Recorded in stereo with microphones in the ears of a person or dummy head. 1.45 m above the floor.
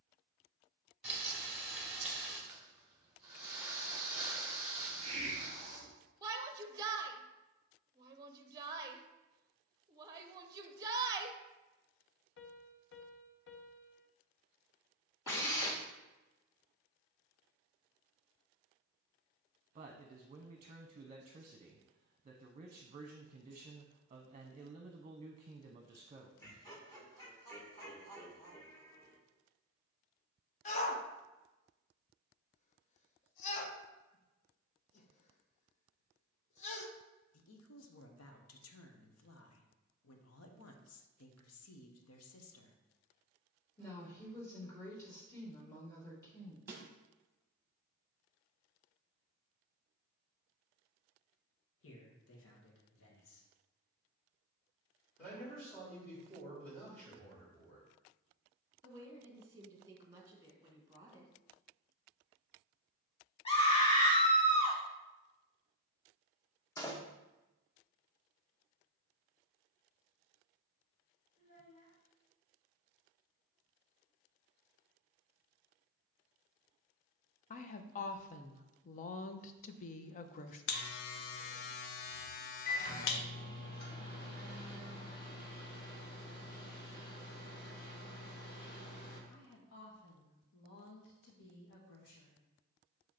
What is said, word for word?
Why won't you die? Why won't you die? Why won't you die? But it is when we turn to electricity that the rich virgin condition of an illimitable new kingdom of discovery. The eagles were about to turn and fly, when all at once they perceived their sister. Now he was in great esteem among other kings. Here they founded Venice. But I never saw you before without your mortarboard. The waiter didn't seem to think much of it when you brought it. I have often longed to be a grocer. I have often longed to be a grocer.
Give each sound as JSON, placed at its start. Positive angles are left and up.
{"t": 1.0, "sound": "frying", "side_deg": -5, "distance_m": 1.9}
{"t": 2.5, "sound": "crumpling", "side_deg": -10, "distance_m": 2.5}
{"t": 4.8, "sound": "a hiss", "side_deg": -35, "distance_m": 1.1}
{"t": 6.2, "sound": "a shout", "side_deg": -20, "distance_m": 0.8}
{"t": 12.4, "sound": "a piano", "side_deg": 70, "distance_m": 0.7}
{"t": 15.3, "sound": "a drill", "side_deg": 15, "distance_m": 1.3}
{"t": 19.8, "sound": "a man speaking", "side_deg": -35, "distance_m": 0.8}
{"t": 26.4, "sound": "laughter", "side_deg": 15, "distance_m": 2.0}
{"t": 30.6, "sound": "a shout", "side_deg": 40, "distance_m": 1.2}
{"t": 37.3, "sound": "a woman speaking", "side_deg": 75, "distance_m": 1.0}
{"t": 43.8, "sound": "a woman speaking", "side_deg": 20, "distance_m": 2.5}
{"t": 46.7, "sound": "a snare drum", "side_deg": -15, "distance_m": 1.3}
{"t": 51.8, "sound": "a man speaking", "side_deg": 75, "distance_m": 1.5}
{"t": 55.2, "sound": "a man speaking", "side_deg": 10, "distance_m": 4.0}
{"t": 58.8, "sound": "a woman speaking", "side_deg": -20, "distance_m": 1.6}
{"t": 63.5, "sound": "a scream", "side_deg": 30, "distance_m": 1.8}
{"t": 66.8, "sound": "a door slam", "side_deg": 15, "distance_m": 0.9}
{"t": 71.4, "sound": "a child speaking", "side_deg": 45, "distance_m": 2.0}
{"t": 77.5, "sound": "a woman speaking", "side_deg": 45, "distance_m": 0.7}
{"t": 80.7, "sound": "a buzzer", "side_deg": 65, "distance_m": 0.6}
{"t": 82.7, "sound": "a microwave", "side_deg": 30, "distance_m": 3.0}
{"t": 89.3, "sound": "a woman speaking", "side_deg": 75, "distance_m": 1.4}